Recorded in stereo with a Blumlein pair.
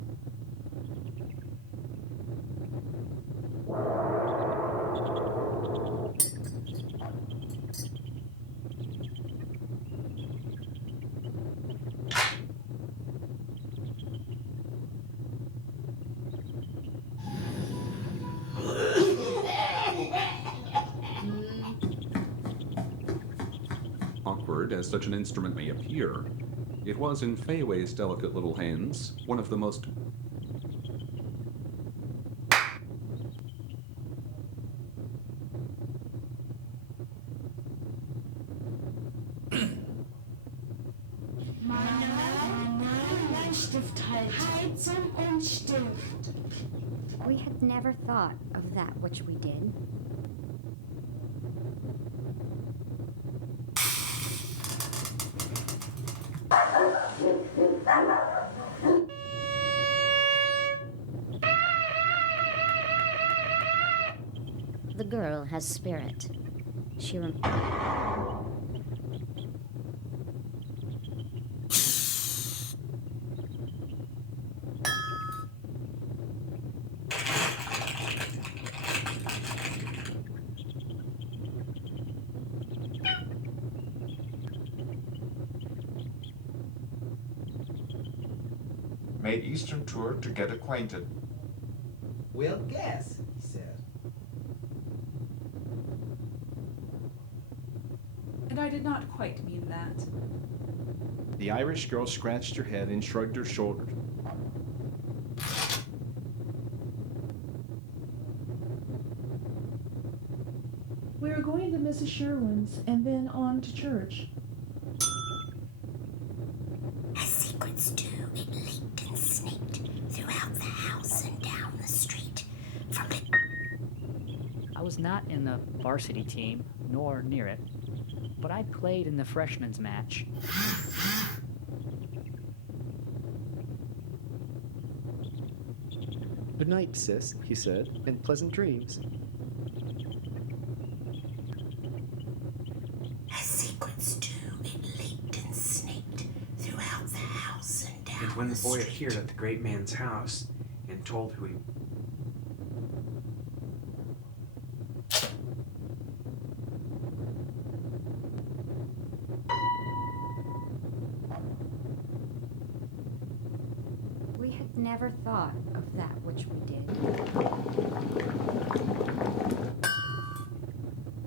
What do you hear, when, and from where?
3.7 s an explosion: 5° right, 6 m
6.2 s tapping: 5° right, 5.5 m
12.1 s a clap: straight ahead, 3 m
17.2 s a cough: 5° left, 5 m
21.8 s running footsteps: 25° left, 5.5 m
24.2 s a man speaking: 30° right, 1.4 m
32.5 s a clap: 30° right, 0.8 m
39.5 s throat clearing: 55° right, 1.3 m
41.4 s a cupboard door: 65° right, 1.9 m
47.2 s a woman speaking: 70° right, 0.5 m
53.8 s frying: 15° right, 3.5 m
56.5 s a dog barking: 60° left, 3 m
59.1 s a violin: 45° right, 1.9 m
61.4 s a scream: 60° right, 1.8 m
64.9 s a woman speaking: 10° right, 0.8 m
67.4 s an explosion: 10° right, 7.5 m
71.7 s laughter: 35° left, 0.6 m
74.8 s a chime: 10° right, 3.5 m
77.1 s crumpling: 5° left, 6.5 m
83.0 s a cat meowing: 60° left, 2 m
89.2 s a man speaking: 30° left, 7 m
92.3 s a man speaking: 45° left, 3.5 m
98.5 s a woman speaking: 50° left, 2.5 m
101.4 s a man speaking: 35° right, 1.3 m
105.4 s tearing paper: 30° left, 4.5 m
111.2 s a woman speaking: 35° right, 2.0 m
115.0 s a bell: 15° right, 6 m
117.2 s whispering: 50° left, 0.9 m
123.3 s a piano: 10° left, 0.7 m
124.8 s a man speaking: 55° left, 0.5 m
130.3 s a phone buzzing: 10° right, 5 m
136.6 s a man speaking: 65° right, 0.5 m
143.3 s whispering: 25° right, 3.5 m
148.2 s a man speaking: straight ahead, 5.5 m
155.1 s tape being pulled: 40° left, 1.6 m
159.5 s a piano: 40° left, 4.5 m
164.4 s a woman speaking: 60° right, 1.3 m
166.9 s boiling: 25° left, 1.5 m
169.8 s a chime: 5° left, 5.5 m